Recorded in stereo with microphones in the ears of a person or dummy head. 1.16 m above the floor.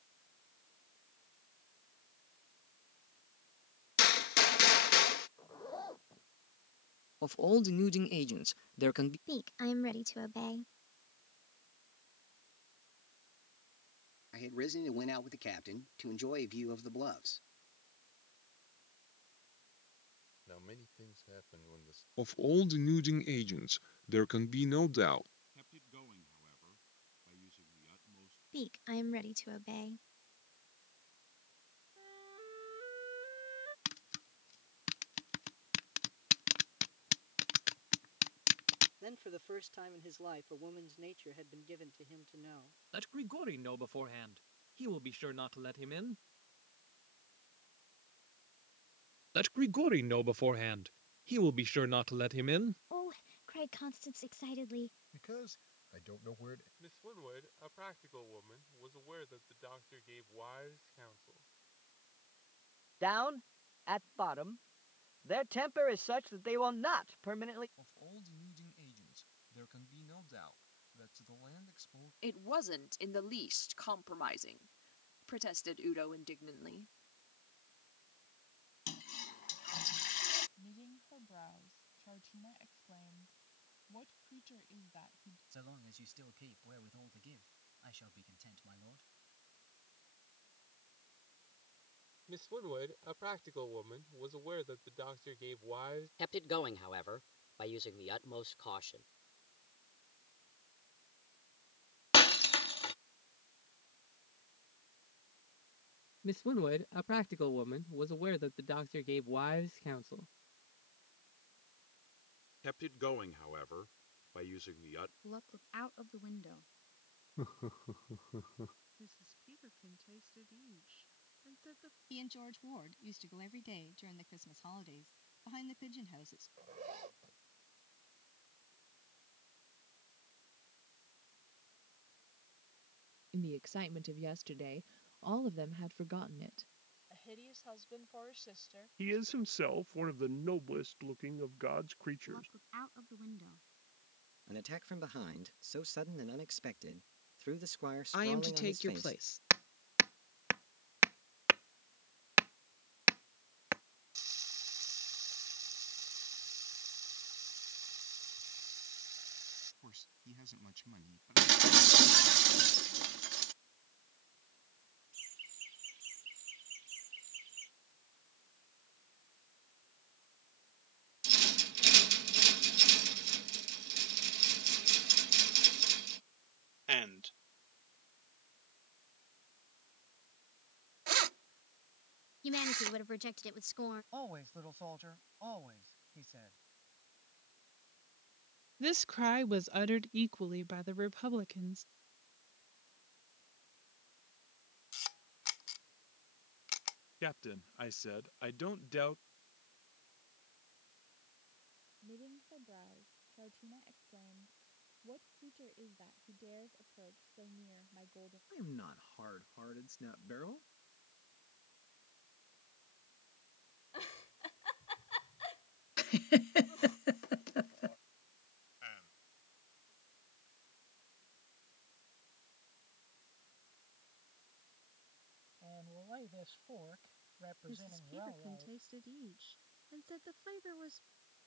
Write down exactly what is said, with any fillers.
Of all denuding agents, there can be. Speak, I am ready to obey. I had risen and went out with the captain to enjoy a view of the bluffs. Now many things happen when the... Of all denuding agents, there can be no doubt. Kept it going, however, by using the utmost... Speak, I am ready to obey. Then for the first time in his life, a woman's nature had been given to him to know. Let Grigori know beforehand. He will be sure not to let him in. Let Grigori know beforehand. He will be sure not to let him in. Oh, cried Constance excitedly. Because I don't know where to... Miss Winwood, a practical woman, was aware that the doctor gave wise counsel. Down at bottom, their temper is such that they will not permanently... Of all denuding agents, there can be no doubt that to the land exposed... It wasn't in the least compromising, protested Udo indignantly. Knitting her brows, Chartina exclaimed, "What creature is that who..." So long as you still keep wherewithal to give, I shall be content, my lord. Miss Winwood, a practical woman, was aware that the doctor gave wise... Kept it going, however, by using the utmost caution. Miss Winwood, a practical woman, was aware that the doctor gave wise counsel. Kept it going, however, by using the ut... Gluck looked out of the window. Missus Peterkin tasted each, and said that... He and George Ward used to go every day during the Christmas holidays behind the pigeon houses. In the excitement of yesterday, all of them had forgotten it. A hideous husband for her sister. He is himself one of the noblest looking of God's creatures. Gluck looked out of the window. An attack from behind, so sudden and unexpected, threw the squire sprawling on his face. I am to take your place. Of course, he hasn't much money, but... End. Humanity would have rejected it with scorn. Always, little soldier, always, he said. This cry was uttered equally by the Republicans. Captain, I said, I don't doubt... Knitting her brows, Chartina exclaimed, "What creature is that who dares approach so near my golden..." I am not hard-hearted, Snapbarrel. And we'll lay this fork, representing Missus Peterkin tasted each, and said the flavor was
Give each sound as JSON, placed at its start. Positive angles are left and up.
{"t": 4.0, "sound": "a gunshot", "side_deg": 55}
{"t": 5.4, "sound": "a zipper", "side_deg": 20}
{"t": 7.2, "sound": "a man speaking", "side_deg": 90}
{"t": 9.3, "sound": "a woman speaking", "side_deg": 20}
{"t": 14.3, "sound": "a man speaking", "side_deg": 60}
{"t": 20.5, "sound": "a man speaking", "side_deg": 35}
{"t": 22.2, "sound": "a man speaking", "side_deg": 55}
{"t": 25.6, "sound": "a man speaking", "side_deg": -45}
{"t": 28.5, "sound": "a woman speaking", "side_deg": 50}
{"t": 32.0, "sound": "a flute", "side_deg": -35}
{"t": 33.9, "sound": "tapping", "side_deg": 35}
{"t": 39.0, "sound": "a man speaking", "side_deg": -45}
{"t": 42.9, "sound": "a man speaking", "side_deg": -70}
{"t": 49.4, "sound": "a man speaking", "side_deg": -40}
{"t": 52.9, "sound": "a woman speaking", "side_deg": 45}
{"t": 55.1, "sound": "a man speaking", "side_deg": 55}
{"t": 56.8, "sound": "a man speaking", "side_deg": 0}
{"t": 63.0, "sound": "a man speaking", "side_deg": -10}
{"t": 67.8, "sound": "a man speaking", "side_deg": 80}
{"t": 72.2, "sound": "a woman speaking", "side_deg": 85}
{"t": 78.9, "sound": "a toilet flushing", "side_deg": 50}
{"t": 80.6, "sound": "a woman speaking", "side_deg": 35}
{"t": 85.5, "sound": "a man speaking", "side_deg": -80}
{"t": 92.3, "sound": "a man speaking", "side_deg": -25}
{"t": 96.2, "sound": "a man speaking", "side_deg": 30}
{"t": 102.1, "sound": "breaking glass", "side_deg": 30}
{"t": 106.2, "sound": "a man speaking", "side_deg": 70}
{"t": 112.6, "sound": "a man speaking", "side_deg": 75}
{"t": 115.2, "sound": "a woman speaking", "side_deg": 85}
{"t": 117.4, "sound": "laughter", "side_deg": 25}
{"t": 119.0, "sound": "a woman speaking", "side_deg": -5}
{"t": 122.1, "sound": "a woman speaking", "side_deg": 35}
{"t": 126.6, "sound": "a zipper", "side_deg": -45}
{"t": 133.3, "sound": "a woman speaking", "side_deg": -60}
{"t": 137.1, "sound": "a woman speaking", "side_deg": 0}
{"t": 139.0, "sound": "a man speaking", "side_deg": -60}
{"t": 142.3, "sound": "a woman speaking", "side_deg": -75}
{"t": 144.5, "sound": "a man speaking", "side_deg": -70}
{"t": 148.1, "sound": "a woman speaking", "side_deg": 50}
{"t": 149.5, "sound": "hammering", "side_deg": -15}
{"t": 154.2, "sound": "frying", "side_deg": -20}
{"t": 159.8, "sound": "a man speaking", "side_deg": -65}
{"t": 161.4, "sound": "breaking glass", "side_deg": -75}
{"t": 165.1, "sound": "laughter", "side_deg": -45}
{"t": 171.2, "sound": "a rattle", "side_deg": -60}
{"t": 176.9, "sound": "a man speaking", "side_deg": -35}
{"t": 181.1, "sound": "keys jangling", "side_deg": -60}
{"t": 182.4, "sound": "a woman speaking", "side_deg": 70}
{"t": 184.1, "sound": "a man speaking", "side_deg": -15}
{"t": 188.8, "sound": "a woman speaking", "side_deg": -40}
{"t": 194.9, "sound": "a camera shutter", "side_deg": 65}
{"t": 197.2, "sound": "a man speaking", "side_deg": 70}
{"t": 202.0, "sound": "a woman speaking", "side_deg": -35}
{"t": 208.5, "sound": "a man speaking", "side_deg": 75}
{"t": 213.9, "sound": "a giggle", "side_deg": 35}
{"t": 216.0, "sound": "a giggle", "side_deg": 45}
{"t": 218.8, "sound": "a man speaking", "side_deg": 80}
{"t": 225.6, "sound": "a man speaking", "side_deg": -30}
{"t": 227.7, "sound": "a woman speaking", "side_deg": -25}